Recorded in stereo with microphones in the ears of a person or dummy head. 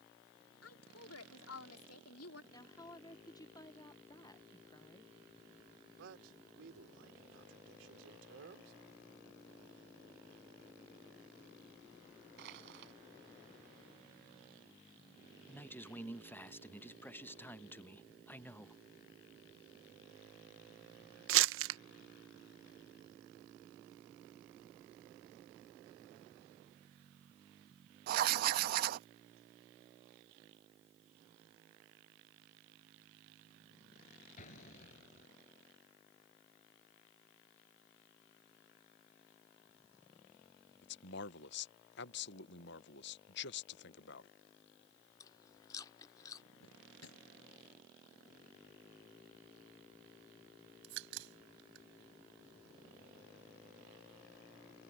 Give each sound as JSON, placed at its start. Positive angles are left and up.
{"t": 0.6, "sound": "a woman speaking", "side_deg": 80}
{"t": 2.5, "sound": "a woman speaking", "side_deg": 20}
{"t": 6.0, "sound": "a man speaking", "side_deg": -65}
{"t": 12.4, "sound": "crushing", "side_deg": -70}
{"t": 15.5, "sound": "a man speaking", "side_deg": 10}
{"t": 21.3, "sound": "crumpling", "side_deg": -65}
{"t": 28.1, "sound": "writing", "side_deg": -50}
{"t": 34.4, "sound": "an explosion", "side_deg": 45}
{"t": 40.8, "sound": "a man speaking", "side_deg": 60}
{"t": 45.2, "sound": "chewing", "side_deg": 25}
{"t": 46.6, "sound": "a drawer", "side_deg": 80}
{"t": 50.8, "sound": "a crack", "side_deg": -65}